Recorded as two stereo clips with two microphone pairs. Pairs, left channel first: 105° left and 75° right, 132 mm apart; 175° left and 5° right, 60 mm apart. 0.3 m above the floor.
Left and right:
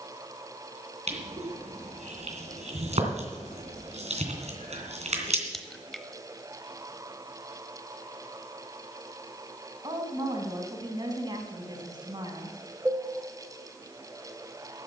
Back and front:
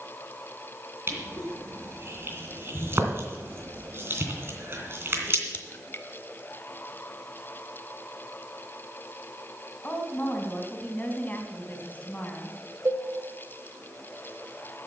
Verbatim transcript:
Oh, no, Joy. So we know the answer because it's tomorrow.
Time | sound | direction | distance
1.1 | crushing | 50° right | 2.5 m
5.5 | a crack | 170° right | 0.9 m
9.8 | a woman speaking | 125° right | 2.5 m
12.8 | a cowbell | straight ahead | 1.4 m